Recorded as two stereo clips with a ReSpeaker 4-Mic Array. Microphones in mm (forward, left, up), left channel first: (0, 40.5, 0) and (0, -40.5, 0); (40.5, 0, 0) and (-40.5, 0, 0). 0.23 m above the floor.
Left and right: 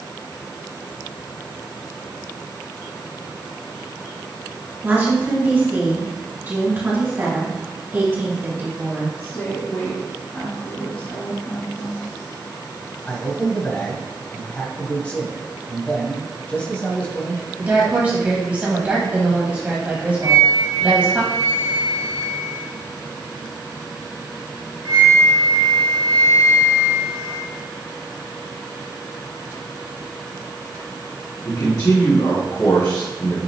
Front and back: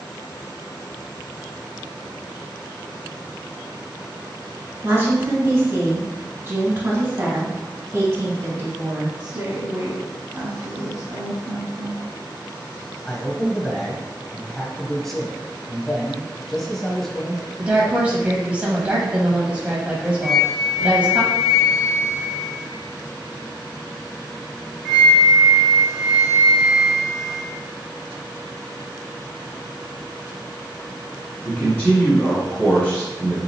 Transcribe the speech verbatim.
Washington, D C, June twenty-seventh, eighteen fifty-four. State wait. I opened the bag and packed the boots in, and then, just as I was going... The dark horse appeared to be somewhat darker than the one described by Griswold, but I was caught... We continued our course in the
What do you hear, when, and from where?
4.8 s a woman speaking: 135° right, 1.9 m
9.2 s a woman speaking: 115° left, 1.3 m
13.1 s a man speaking: 80° left, 1.1 m
17.6 s a woman speaking: 130° right, 1.0 m
20.2 s a flute: 95° right, 2 m
24.9 s a flute: 95° right, 1.8 m
31.4 s a man speaking: 60° left, 1.7 m